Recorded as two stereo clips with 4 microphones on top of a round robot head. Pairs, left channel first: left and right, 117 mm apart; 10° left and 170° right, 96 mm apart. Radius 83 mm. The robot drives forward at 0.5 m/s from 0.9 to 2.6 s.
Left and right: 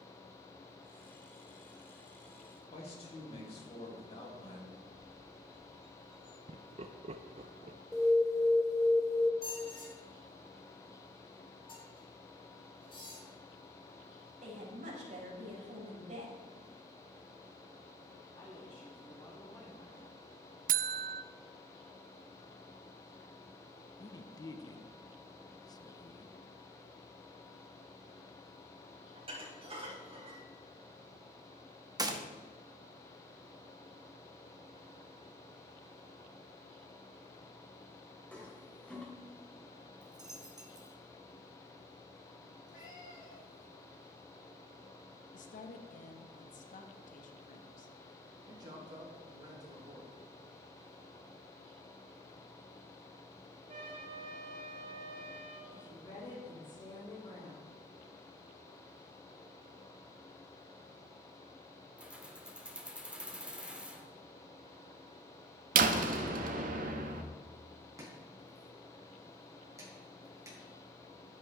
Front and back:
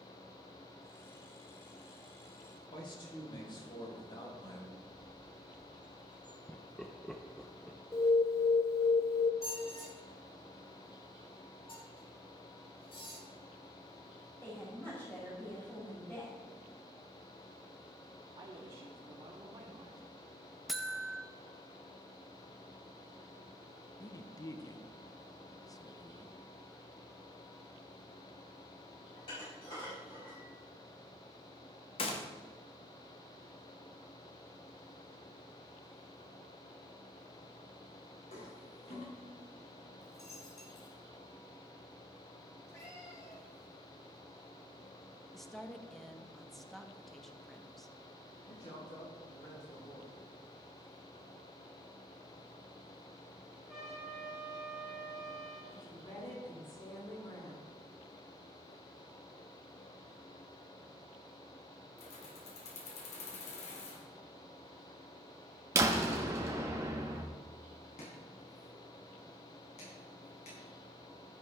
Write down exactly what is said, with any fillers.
Twice two makes four without lamp. They had much better be at home in bed. I ate you for a while. Really dig you. Started in on stock quotation printers. He jumped up and ran to the board. He read it and Stanley ran.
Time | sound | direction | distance
2.7 | a man speaking | 50° left | 4 m
4.8 | a bird | 115° left | 3 m
6.5 | laughter | 75° right | 0.6 m
7.9 | an alarm | 10° right | 0.6 m
9.4 | a squeak | 40° left | 4.5 m
14.4 | a woman speaking | 65° right | 5 m
18.4 | a man speaking | 150° left | 2.5 m
20.7 | a buzzer | 80° right | 0.5 m
24.0 | a man speaking | 45° left | 1.1 m
29.1 | dishes clattering | 45° right | 4.5 m
32.0 | a gunshot | 30° right | 1.3 m
38.3 | a toilet flushing | 10° left | 3 m
40.0 | a dropped coin | 35° right | 1.6 m
42.7 | a cat meowing | 70° left | 4.5 m
45.3 | a woman speaking | 100° left | 1.6 m
48.5 | a man speaking | 35° right | 5.5 m
53.7 | a trumpet | 75° right | 5.5 m
55.7 | a woman speaking | 40° left | 5 m
62.0 | keys jangling | 10° right | 2 m
65.8 | a door slam | 100° right | 1.1 m
68.0 | chopping | 25° right | 4 m